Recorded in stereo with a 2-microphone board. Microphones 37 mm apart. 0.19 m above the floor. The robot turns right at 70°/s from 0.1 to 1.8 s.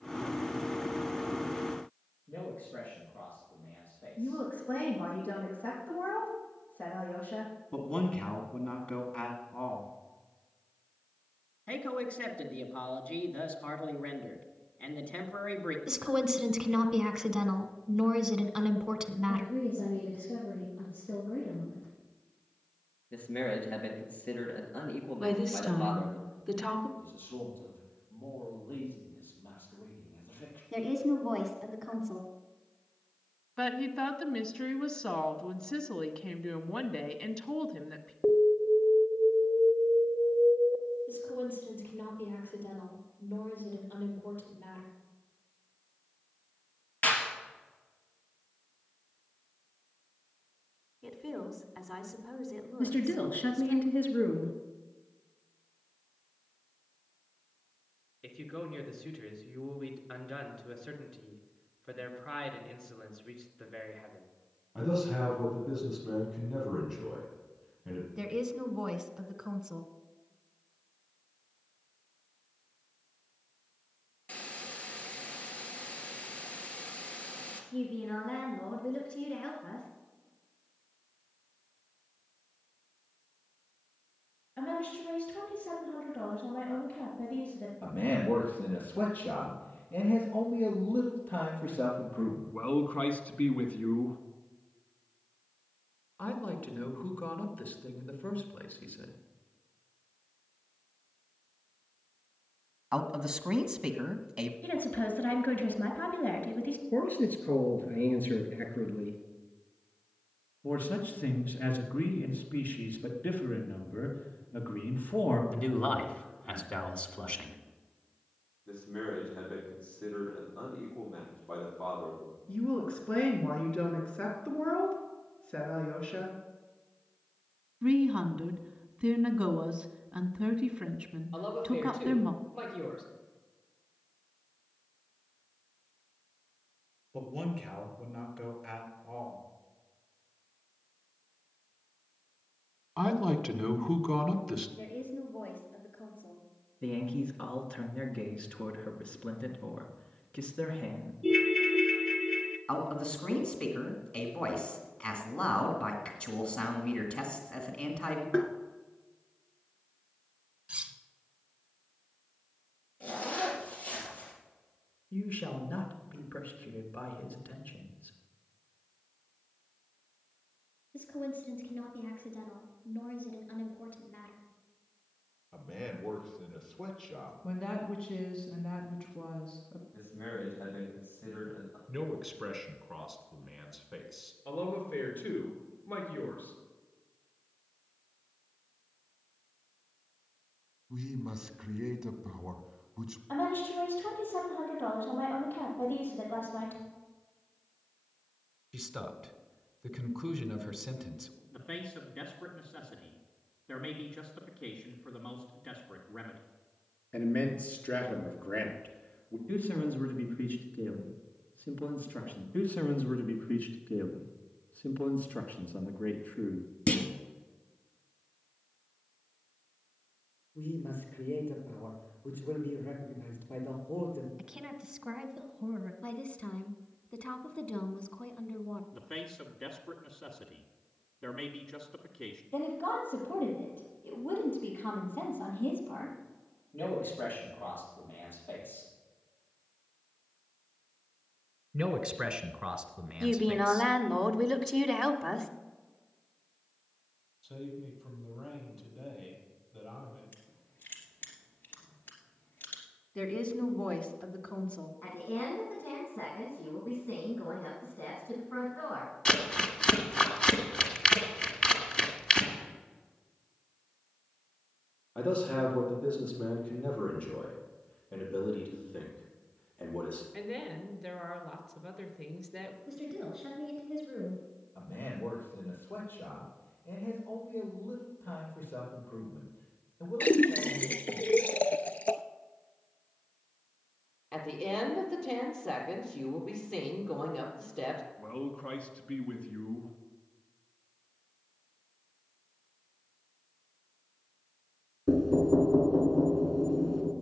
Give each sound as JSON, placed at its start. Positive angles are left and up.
{"t": 2.3, "sound": "a man speaking", "side_deg": 50, "distance_m": 5.5}
{"t": 4.2, "sound": "a woman speaking", "side_deg": 50, "distance_m": 7.0}
{"t": 7.7, "sound": "a man speaking", "side_deg": 35, "distance_m": 1.3}
{"t": 11.7, "sound": "a man speaking", "side_deg": 45, "distance_m": 1.6}
{"t": 15.9, "sound": "a woman speaking", "side_deg": -15, "distance_m": 1.2}
{"t": 19.3, "sound": "a woman speaking", "side_deg": 50, "distance_m": 6.0}
{"t": 23.1, "sound": "a man speaking", "side_deg": 45, "distance_m": 3.0}
{"t": 25.2, "sound": "a woman speaking", "side_deg": 10, "distance_m": 1.8}
{"t": 27.0, "sound": "a man speaking", "side_deg": 65, "distance_m": 5.5}
{"t": 30.7, "sound": "a woman speaking", "side_deg": 0, "distance_m": 1.2}
{"t": 33.6, "sound": "a woman speaking", "side_deg": 20, "distance_m": 1.0}
{"t": 38.2, "sound": "an alarm", "side_deg": 10, "distance_m": 1.0}
{"t": 41.1, "sound": "a woman speaking", "side_deg": 70, "distance_m": 4.5}
{"t": 47.0, "sound": "a clap", "side_deg": 50, "distance_m": 4.0}
{"t": 51.0, "sound": "a woman speaking", "side_deg": 0, "distance_m": 1.5}
{"t": 52.8, "sound": "a woman speaking", "side_deg": 60, "distance_m": 2.5}
{"t": 58.2, "sound": "a man speaking", "side_deg": 15, "distance_m": 2.5}
{"t": 64.8, "sound": "a man speaking", "side_deg": 0, "distance_m": 5.0}
{"t": 68.2, "sound": "a woman speaking", "side_deg": -15, "distance_m": 1.3}
{"t": 74.3, "sound": "a hiss", "side_deg": 40, "distance_m": 2.0}
{"t": 77.7, "sound": "a woman speaking", "side_deg": 35, "distance_m": 2.0}
{"t": 84.6, "sound": "a woman speaking", "side_deg": 40, "distance_m": 4.0}
{"t": 87.8, "sound": "a man speaking", "side_deg": 60, "distance_m": 3.5}
{"t": 92.5, "sound": "a man speaking", "side_deg": 45, "distance_m": 1.4}
{"t": 96.2, "sound": "a woman speaking", "side_deg": 50, "distance_m": 2.0}
{"t": 102.9, "sound": "a man speaking", "side_deg": -25, "distance_m": 1.1}
{"t": 104.6, "sound": "a woman speaking", "side_deg": 60, "distance_m": 3.0}
{"t": 106.9, "sound": "a man speaking", "side_deg": 60, "distance_m": 3.5}
{"t": 110.6, "sound": "a man speaking", "side_deg": 60, "distance_m": 2.5}
{"t": 115.5, "sound": "a man speaking", "side_deg": 35, "distance_m": 1.9}
{"t": 118.7, "sound": "a man speaking", "side_deg": 30, "distance_m": 6.0}
{"t": 122.5, "sound": "a woman speaking", "side_deg": 35, "distance_m": 2.5}
{"t": 127.8, "sound": "a woman speaking", "side_deg": -25, "distance_m": 1.2}
{"t": 131.3, "sound": "a man speaking", "side_deg": 20, "distance_m": 4.0}
{"t": 137.1, "sound": "a man speaking", "side_deg": 10, "distance_m": 3.5}
{"t": 143.0, "sound": "a woman speaking", "side_deg": 0, "distance_m": 1.3}
{"t": 144.8, "sound": "a woman speaking", "side_deg": 60, "distance_m": 3.5}
{"t": 146.8, "sound": "a man speaking", "side_deg": 35, "distance_m": 2.0}
{"t": 151.2, "sound": "a ringtone", "side_deg": 5, "distance_m": 1.0}
{"t": 152.7, "sound": "a man speaking", "side_deg": 30, "distance_m": 2.0}
{"t": 158.3, "sound": "tapping", "side_deg": 25, "distance_m": 1.3}
{"t": 160.7, "sound": "cutlery clinking", "side_deg": -35, "distance_m": 1.0}
{"t": 163.0, "sound": "a zipper", "side_deg": 40, "distance_m": 4.0}
{"t": 165.1, "sound": "a man speaking", "side_deg": 55, "distance_m": 2.5}
{"t": 170.9, "sound": "a woman speaking", "side_deg": 60, "distance_m": 3.5}
{"t": 175.5, "sound": "a man speaking", "side_deg": 15, "distance_m": 3.5}
{"t": 177.4, "sound": "a woman speaking", "side_deg": 25, "distance_m": 1.6}
{"t": 179.9, "sound": "a man speaking", "side_deg": 80, "distance_m": 7.5}
{"t": 181.9, "sound": "a man speaking", "side_deg": -5, "distance_m": 1.5}
{"t": 184.4, "sound": "a man speaking", "side_deg": 65, "distance_m": 3.5}
{"t": 190.9, "sound": "a man speaking", "side_deg": -15, "distance_m": 1.0}
{"t": 193.3, "sound": "a woman speaking", "side_deg": 65, "distance_m": 6.5}
{"t": 198.7, "sound": "a man speaking", "side_deg": 0, "distance_m": 1.3}
{"t": 201.5, "sound": "a man speaking", "side_deg": 35, "distance_m": 1.7}
{"t": 207.1, "sound": "a man speaking", "side_deg": 60, "distance_m": 1.8}
{"t": 209.5, "sound": "a man speaking", "side_deg": 55, "distance_m": 2.5}
{"t": 212.5, "sound": "a man speaking", "side_deg": 45, "distance_m": 2.5}
{"t": 216.9, "sound": "a clunk", "side_deg": 45, "distance_m": 1.5}
{"t": 220.6, "sound": "a man speaking", "side_deg": 70, "distance_m": 3.0}
{"t": 224.4, "sound": "a woman speaking", "side_deg": -20, "distance_m": 1.4}
{"t": 226.0, "sound": "a woman speaking", "side_deg": 40, "distance_m": 1.3}
{"t": 228.9, "sound": "a man speaking", "side_deg": 20, "distance_m": 1.2}
{"t": 232.5, "sound": "a woman speaking", "side_deg": 65, "distance_m": 4.5}
{"t": 236.7, "sound": "a man speaking", "side_deg": 65, "distance_m": 6.5}
{"t": 241.7, "sound": "a man speaking", "side_deg": -25, "distance_m": 1.3}
{"t": 243.2, "sound": "a woman speaking", "side_deg": 5, "distance_m": 1.2}
{"t": 247.4, "sound": "a man speaking", "side_deg": 5, "distance_m": 5.0}
{"t": 250.3, "sound": "crushing", "side_deg": 65, "distance_m": 2.5}
{"t": 253.2, "sound": "a woman speaking", "side_deg": 40, "distance_m": 1.8}
{"t": 255.0, "sound": "a woman speaking", "side_deg": 80, "distance_m": 6.0}
{"t": 259.2, "sound": "crumpling", "side_deg": 25, "distance_m": 1.7}
{"t": 265.1, "sound": "a man speaking", "side_deg": 35, "distance_m": 4.0}
{"t": 270.3, "sound": "a woman speaking", "side_deg": 5, "distance_m": 2.5}
{"t": 272.9, "sound": "a woman speaking", "side_deg": -5, "distance_m": 2.5}
{"t": 274.8, "sound": "a man speaking", "side_deg": 75, "distance_m": 5.0}
{"t": 280.2, "sound": "a splash", "side_deg": 55, "distance_m": 0.6}
{"t": 284.3, "sound": "a woman speaking", "side_deg": 20, "distance_m": 4.0}
{"t": 288.2, "sound": "a man speaking", "side_deg": 35, "distance_m": 2.0}
{"t": 295.1, "sound": "knocking", "side_deg": 10, "distance_m": 1.7}